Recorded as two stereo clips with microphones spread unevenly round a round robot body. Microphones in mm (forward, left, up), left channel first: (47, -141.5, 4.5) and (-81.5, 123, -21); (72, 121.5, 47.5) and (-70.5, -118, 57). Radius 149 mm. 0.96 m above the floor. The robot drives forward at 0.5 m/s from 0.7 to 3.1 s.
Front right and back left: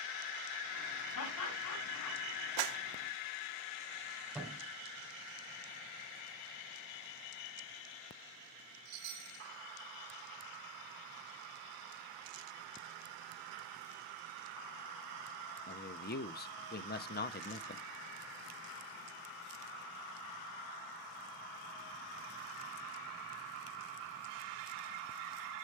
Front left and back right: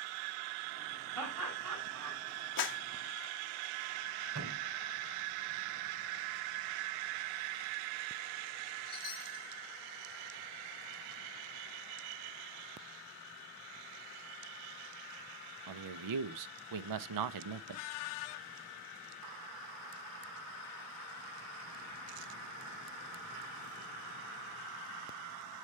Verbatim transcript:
Of your views, we must not admit them.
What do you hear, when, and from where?
1.1 s laughter: 85° right, 7 m; by 2.2 s 90° right, 7 m
2.6 s a clap: 110° left, 1.9 m
4.3 s a thud: 155° right, 3 m
8.8 s a chime: 120° left, 2 m
15.7 s a man speaking: 125° right, 0.9 m